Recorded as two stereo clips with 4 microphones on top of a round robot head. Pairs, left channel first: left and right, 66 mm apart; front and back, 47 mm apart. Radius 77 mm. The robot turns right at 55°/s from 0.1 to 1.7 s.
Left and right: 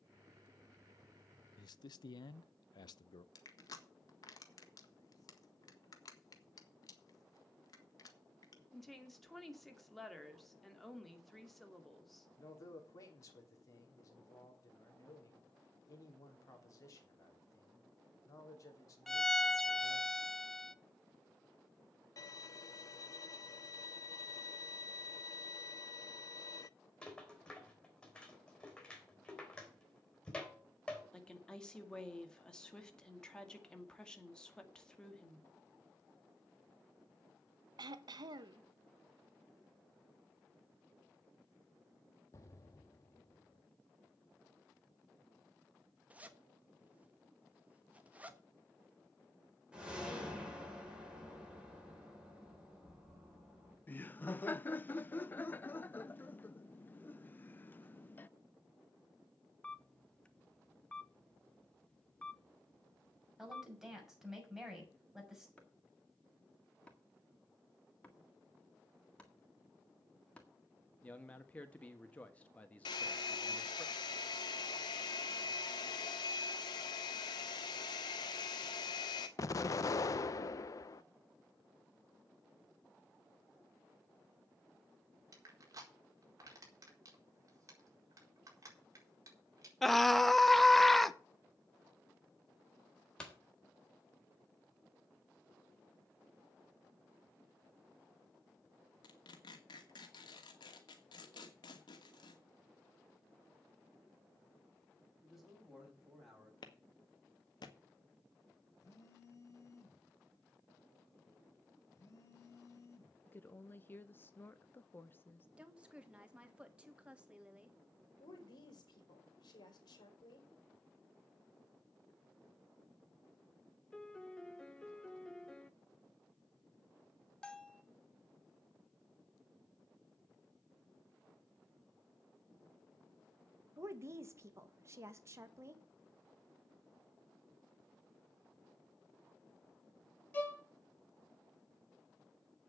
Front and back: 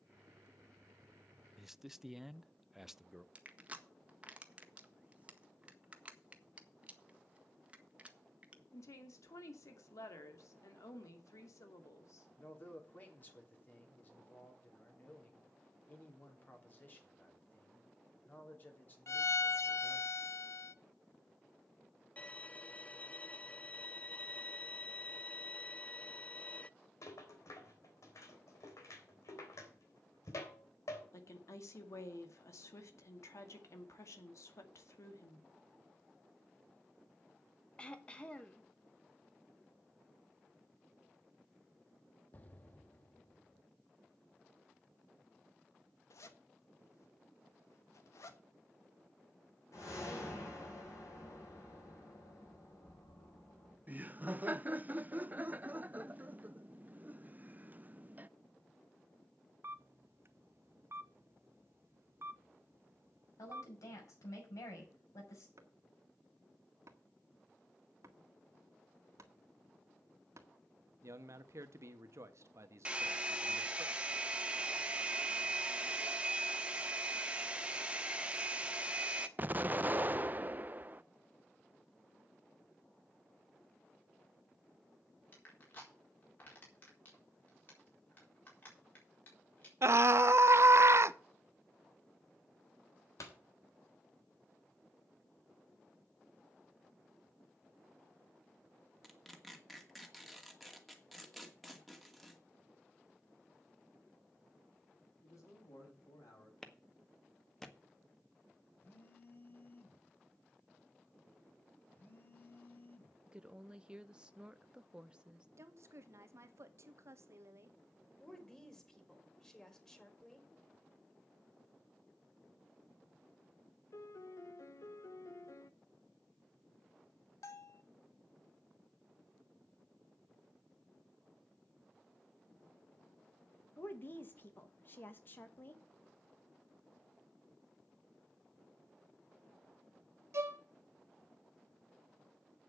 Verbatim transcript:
"Is this the end?" asked the girl. "Contains twenty-six letters and only three syllables." "Although acquaintance with the thing is involved in our knowing any one proposition about a thing, knowledge of its nature above..." Like an icy wave, a swift and tragic impression swept through him. Tell them to dance, to make merry. Let the... The young man appeared to be rejoiced by these assurances. Ah! It was a little more than four hours. He could only hear the snort of the horses. Don't scrutinize my foot too closely, Lily. Who are these people? She asked sharply. Who are these people? She asked sharply.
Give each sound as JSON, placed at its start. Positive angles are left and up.
{"t": 1.6, "sound": "a man speaking", "azimuth_deg": 95, "distance_m": 0.6}
{"t": 3.4, "sound": "crushing", "azimuth_deg": 120, "distance_m": 1.7}
{"t": 8.7, "sound": "a woman speaking", "azimuth_deg": 5, "distance_m": 2.5}
{"t": 12.4, "sound": "a man speaking", "azimuth_deg": 50, "distance_m": 3.5}
{"t": 19.1, "sound": "a violin", "azimuth_deg": 5, "distance_m": 0.7}
{"t": 22.2, "sound": "a violin", "azimuth_deg": 60, "distance_m": 0.7}
{"t": 27.0, "sound": "a rattle", "azimuth_deg": 15, "distance_m": 3.5}
{"t": 31.1, "sound": "a woman speaking", "azimuth_deg": 10, "distance_m": 2.0}
{"t": 37.8, "sound": "throat clearing", "azimuth_deg": -70, "distance_m": 0.8}
{"t": 42.3, "sound": "an explosion", "azimuth_deg": 50, "distance_m": 0.7}
{"t": 46.1, "sound": "a zipper", "azimuth_deg": -20, "distance_m": 1.4}
{"t": 49.7, "sound": "a whoosh", "azimuth_deg": -15, "distance_m": 5.5}
{"t": 53.9, "sound": "laughter", "azimuth_deg": 145, "distance_m": 0.7}
{"t": 59.6, "sound": "a camera shutter", "azimuth_deg": 165, "distance_m": 0.8}
{"t": 63.4, "sound": "a woman speaking", "azimuth_deg": -5, "distance_m": 6.0}
{"t": 65.6, "sound": "chopping", "azimuth_deg": 165, "distance_m": 1.7}
{"t": 71.0, "sound": "a man speaking", "azimuth_deg": 165, "distance_m": 1.3}
{"t": 72.8, "sound": "a hair dryer", "azimuth_deg": 115, "distance_m": 1.1}
{"t": 79.4, "sound": "an explosion", "azimuth_deg": 130, "distance_m": 0.7}
{"t": 85.3, "sound": "crushing", "azimuth_deg": -50, "distance_m": 4.5}
{"t": 89.8, "sound": "a scream", "azimuth_deg": 180, "distance_m": 0.8}
{"t": 93.2, "sound": "a pop", "azimuth_deg": 15, "distance_m": 3.5}
{"t": 99.0, "sound": "tearing paper", "azimuth_deg": 90, "distance_m": 2.5}
{"t": 105.2, "sound": "a man speaking", "azimuth_deg": 0, "distance_m": 6.5}
{"t": 106.6, "sound": "a clap", "azimuth_deg": 80, "distance_m": 1.8}
{"t": 108.8, "sound": "a phone buzzing", "azimuth_deg": 45, "distance_m": 1.9}
{"t": 113.3, "sound": "a woman speaking", "azimuth_deg": 125, "distance_m": 0.7}
{"t": 115.6, "sound": "a woman speaking", "azimuth_deg": -165, "distance_m": 1.5}
{"t": 118.2, "sound": "a woman speaking", "azimuth_deg": 80, "distance_m": 4.0}
{"t": 123.9, "sound": "a piano", "azimuth_deg": 10, "distance_m": 0.9}
{"t": 127.4, "sound": "a bell", "azimuth_deg": 15, "distance_m": 1.0}
{"t": 133.8, "sound": "a woman speaking", "azimuth_deg": -45, "distance_m": 1.7}
{"t": 140.3, "sound": "a violin", "azimuth_deg": 155, "distance_m": 2.0}